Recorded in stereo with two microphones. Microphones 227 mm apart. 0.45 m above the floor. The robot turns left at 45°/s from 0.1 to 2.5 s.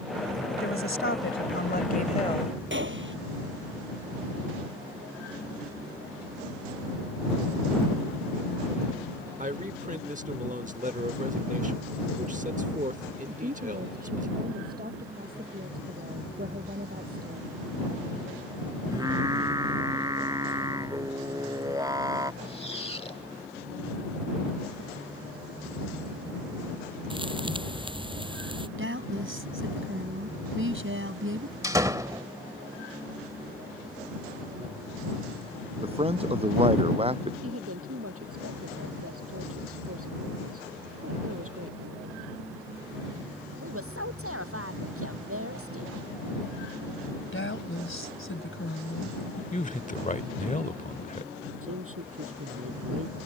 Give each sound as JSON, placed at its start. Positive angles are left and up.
{"t": 0.6, "sound": "a woman speaking", "azimuth_deg": 105}
{"t": 2.7, "sound": "a gunshot", "side_deg": -55}
{"t": 9.4, "sound": "a man speaking", "side_deg": -35}
{"t": 13.3, "sound": "a woman speaking", "side_deg": -40}
{"t": 18.9, "sound": "singing", "side_deg": -15}
{"t": 22.4, "sound": "a squeak", "side_deg": 25}
{"t": 27.1, "sound": "a thud", "side_deg": -20}
{"t": 28.8, "sound": "a woman speaking", "side_deg": -60}
{"t": 31.6, "sound": "a door slam", "side_deg": -15}
{"t": 35.8, "sound": "a man speaking", "side_deg": -25}
{"t": 37.4, "sound": "a woman speaking", "side_deg": -80}
{"t": 43.6, "sound": "a woman speaking", "side_deg": -75}
{"t": 47.3, "sound": "a woman speaking", "side_deg": 65}
{"t": 49.5, "sound": "a man speaking", "side_deg": 35}
{"t": 51.6, "sound": "a man speaking", "side_deg": -75}